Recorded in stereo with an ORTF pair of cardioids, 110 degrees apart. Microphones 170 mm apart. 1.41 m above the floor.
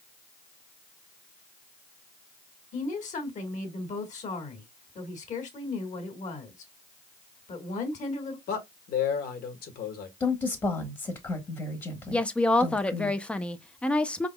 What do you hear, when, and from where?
2.7 s a woman speaking: 45° left, 1.9 m
8.5 s a man speaking: 65° left, 1.5 m
10.2 s a woman speaking: 25° left, 1.5 m
12.1 s a woman speaking: 5° left, 0.7 m